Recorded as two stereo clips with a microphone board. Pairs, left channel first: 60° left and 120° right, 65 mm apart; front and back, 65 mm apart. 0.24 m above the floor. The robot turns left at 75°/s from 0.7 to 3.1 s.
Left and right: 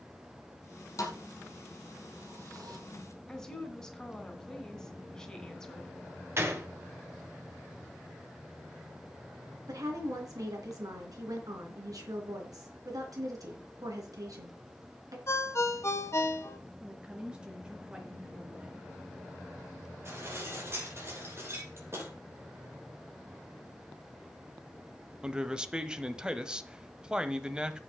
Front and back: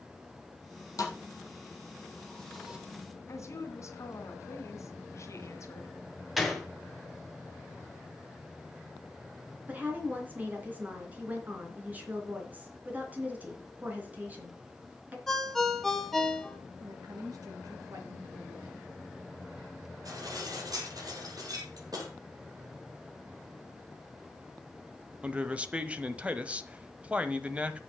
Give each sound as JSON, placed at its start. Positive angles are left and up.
{"t": 1.0, "sound": "a thud", "azimuth_deg": 30, "distance_m": 3.0}
{"t": 3.3, "sound": "a woman speaking", "azimuth_deg": -15, "distance_m": 2.5}
{"t": 6.4, "sound": "a gunshot", "azimuth_deg": -90, "distance_m": 2.5}
{"t": 9.7, "sound": "a woman speaking", "azimuth_deg": -120, "distance_m": 3.5}
{"t": 15.3, "sound": "a ringtone", "azimuth_deg": 85, "distance_m": 1.4}
{"t": 16.8, "sound": "a woman speaking", "azimuth_deg": 165, "distance_m": 3.0}
{"t": 20.1, "sound": "dishes clattering", "azimuth_deg": -165, "distance_m": 4.5}
{"t": 25.2, "sound": "a man speaking", "azimuth_deg": -170, "distance_m": 1.0}